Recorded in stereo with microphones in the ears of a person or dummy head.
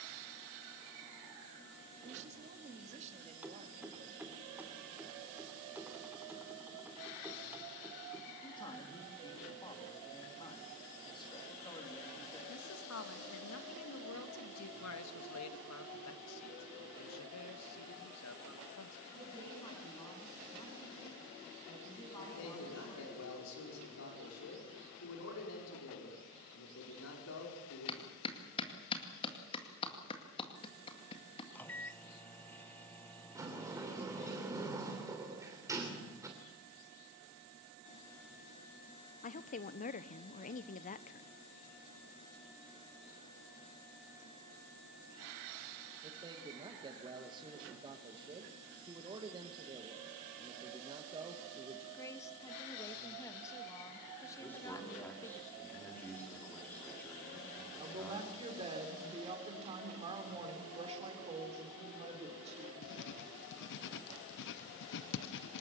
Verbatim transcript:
Missus Holland had nothing in the world to do. Marius was laid upon the back seat. And Javert seated himself on the front seat. If they did not get well as soon as he thought they should, he would order them to go. And if they did not go, he would... I hope they won't murder him or anything of that kind. If they did not get well as soon as he thought they should, he would order them to their work. And if they did not go, he would... Grace had been away from home so long that she had forgotten what they did. The energies of the legislature against him. Now go back to your bed and be up in time tomorrow morning to brush my clothes and clean my boots.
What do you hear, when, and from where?
2.0 s a woman speaking: 40° right (ahead or behind), 3 m
3.4 s keys jangling: 10° right (ahead or behind), 3 m
8.4 s a man speaking: 25° left (ahead or behind), 2.5 m
12.5 s a woman speaking: 80° left, 2 m
14.8 s a man speaking: 85° left, 2.0 m
19.1 s a woman speaking: 20° left (ahead or behind), 9.5 m
22.2 s a man speaking: 75° left (ahead or behind), 5 m
27.9 s a clap: 30° left (ahead or behind), 2 m
31.6 s a microwave: 5° left (ahead or behind), 0.5 m
33.4 s a sliding door: 10° right (ahead or behind), 3 m
39.2 s a woman speaking: 40° left (ahead or behind), 0.8 m
46.0 s a man speaking: 30° right (ahead or behind), 1.7 m
51.9 s a woman speaking: 15° left (ahead or behind), 1.8 m
54.4 s a man speaking: 15° left (ahead or behind), 4 m
57.8 s a woman speaking: 25° right (ahead or behind), 3.5 m
62.8 s writing: 60° left (ahead or behind), 0.6 m